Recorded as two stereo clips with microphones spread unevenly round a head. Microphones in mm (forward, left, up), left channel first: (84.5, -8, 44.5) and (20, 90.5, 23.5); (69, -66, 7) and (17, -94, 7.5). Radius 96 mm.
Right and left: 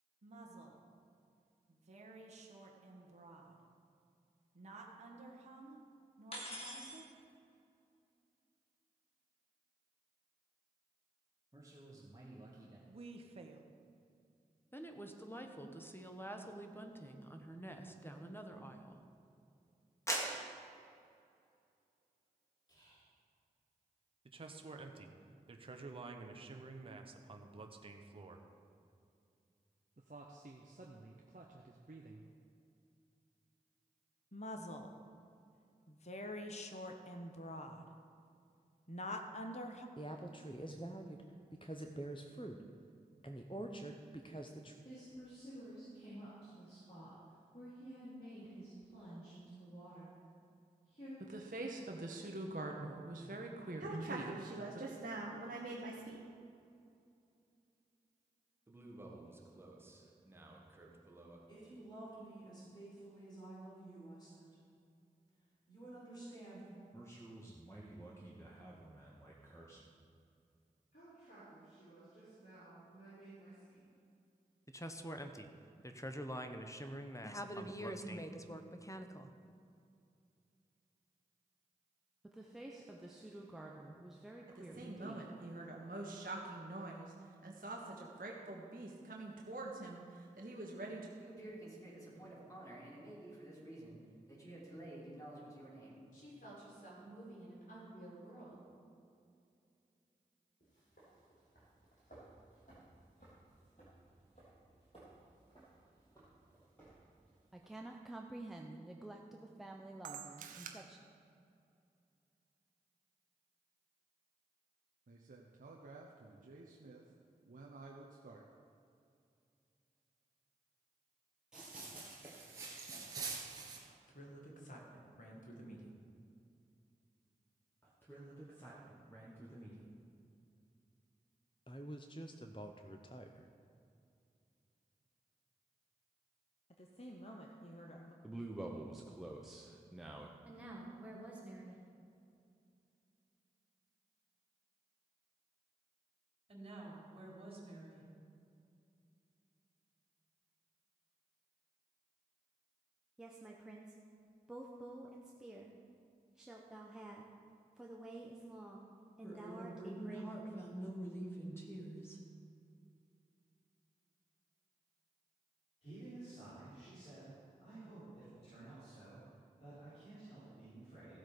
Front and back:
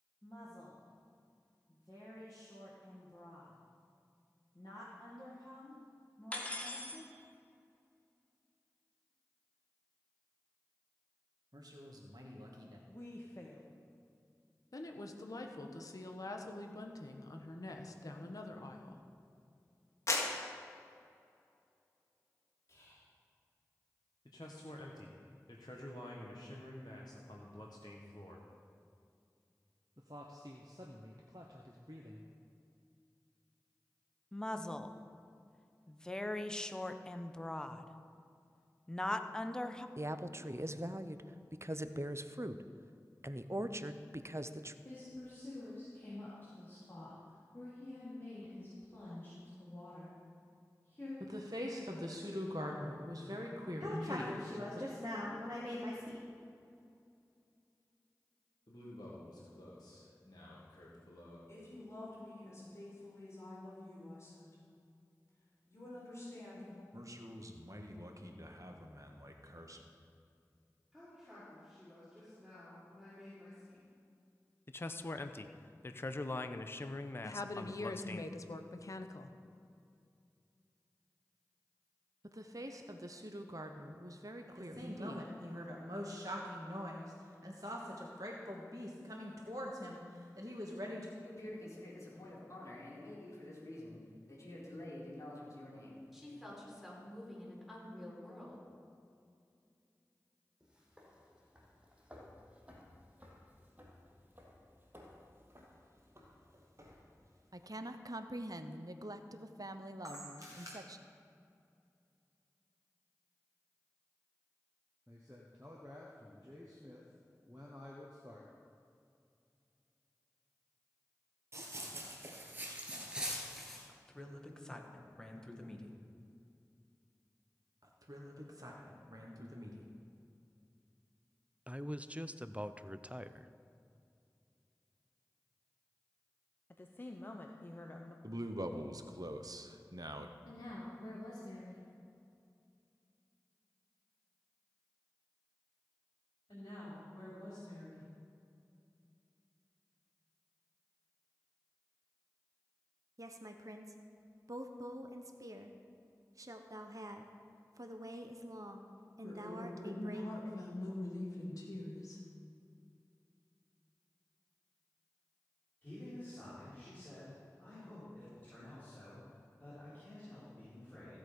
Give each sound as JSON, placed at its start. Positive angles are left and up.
{"t": 0.2, "sound": "a woman speaking", "azimuth_deg": 95, "distance_m": 1.8}
{"t": 6.3, "sound": "cutlery clinking", "azimuth_deg": -35, "distance_m": 1.9}
{"t": 11.5, "sound": "a man speaking", "azimuth_deg": -160, "distance_m": 1.6}
{"t": 12.9, "sound": "a woman speaking", "azimuth_deg": 85, "distance_m": 1.0}
{"t": 14.7, "sound": "a woman speaking", "azimuth_deg": 10, "distance_m": 1.2}
{"t": 20.1, "sound": "a clap", "azimuth_deg": 5, "distance_m": 1.9}
{"t": 22.7, "sound": "whispering", "azimuth_deg": -5, "distance_m": 3.5}
{"t": 24.2, "sound": "a man speaking", "azimuth_deg": 80, "distance_m": 1.2}
{"t": 30.0, "sound": "a man speaking", "azimuth_deg": 175, "distance_m": 0.6}
{"t": 34.3, "sound": "a woman speaking", "azimuth_deg": -50, "distance_m": 0.9}
{"t": 40.0, "sound": "a woman speaking", "azimuth_deg": -115, "distance_m": 0.6}
{"t": 44.9, "sound": "a woman speaking", "azimuth_deg": -20, "distance_m": 3.5}
{"t": 51.2, "sound": "a woman speaking", "azimuth_deg": 170, "distance_m": 1.1}
{"t": 53.8, "sound": "a woman speaking", "azimuth_deg": 145, "distance_m": 1.1}
{"t": 58.7, "sound": "a man speaking", "azimuth_deg": 50, "distance_m": 1.8}
{"t": 61.5, "sound": "a woman speaking", "azimuth_deg": -5, "distance_m": 5.0}
{"t": 66.9, "sound": "a man speaking", "azimuth_deg": -130, "distance_m": 1.4}
{"t": 70.9, "sound": "a woman speaking", "azimuth_deg": -65, "distance_m": 5.0}
{"t": 74.7, "sound": "a man speaking", "azimuth_deg": -10, "distance_m": 0.7}
{"t": 77.2, "sound": "a woman speaking", "azimuth_deg": 5, "distance_m": 0.9}
{"t": 82.2, "sound": "a woman speaking", "azimuth_deg": -145, "distance_m": 0.6}
{"t": 84.5, "sound": "a woman speaking", "azimuth_deg": 170, "distance_m": 1.3}
{"t": 91.2, "sound": "a man speaking", "azimuth_deg": 0, "distance_m": 4.5}
{"t": 96.1, "sound": "a woman speaking", "azimuth_deg": -60, "distance_m": 5.5}
{"t": 100.6, "sound": "footsteps", "azimuth_deg": -75, "distance_m": 5.0}
{"t": 107.5, "sound": "a woman speaking", "azimuth_deg": -145, "distance_m": 0.7}
{"t": 110.0, "sound": "a camera shutter", "azimuth_deg": 135, "distance_m": 1.0}
{"t": 115.1, "sound": "a man speaking", "azimuth_deg": 130, "distance_m": 0.9}
{"t": 121.5, "sound": "running footsteps", "azimuth_deg": -145, "distance_m": 2.5}
{"t": 123.9, "sound": "a man speaking", "azimuth_deg": -50, "distance_m": 2.0}
{"t": 127.8, "sound": "a man speaking", "azimuth_deg": -135, "distance_m": 1.4}
{"t": 131.7, "sound": "a man speaking", "azimuth_deg": -90, "distance_m": 0.5}
{"t": 136.7, "sound": "a woman speaking", "azimuth_deg": -30, "distance_m": 0.8}
{"t": 138.2, "sound": "a man speaking", "azimuth_deg": -145, "distance_m": 0.8}
{"t": 140.4, "sound": "a woman speaking", "azimuth_deg": 40, "distance_m": 1.7}
{"t": 146.5, "sound": "a woman speaking", "azimuth_deg": 80, "distance_m": 4.0}
{"t": 153.2, "sound": "a woman speaking", "azimuth_deg": -145, "distance_m": 0.7}
{"t": 159.2, "sound": "a woman speaking", "azimuth_deg": 10, "distance_m": 2.5}
{"t": 165.8, "sound": "a man speaking", "azimuth_deg": -30, "distance_m": 5.0}